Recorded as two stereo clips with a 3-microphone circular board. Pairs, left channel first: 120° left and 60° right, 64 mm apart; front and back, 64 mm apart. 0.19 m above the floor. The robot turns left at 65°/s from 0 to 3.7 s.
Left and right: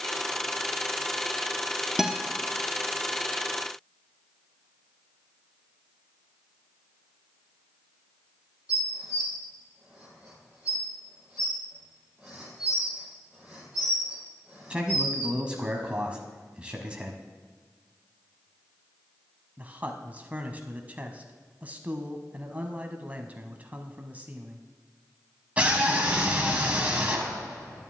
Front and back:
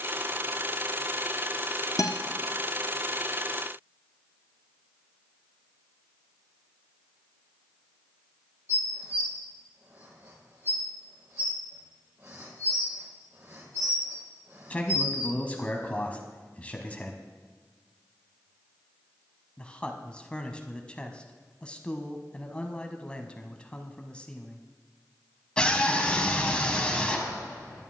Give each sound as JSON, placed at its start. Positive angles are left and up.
{"t": 2.0, "sound": "a guitar", "azimuth_deg": 25, "distance_m": 1.2}
{"t": 8.7, "sound": "dishes clattering", "azimuth_deg": -140, "distance_m": 4.5}
{"t": 14.7, "sound": "a man speaking", "azimuth_deg": -20, "distance_m": 1.2}
{"t": 19.6, "sound": "a man speaking", "azimuth_deg": -50, "distance_m": 1.0}
{"t": 25.6, "sound": "a scream", "azimuth_deg": -50, "distance_m": 1.5}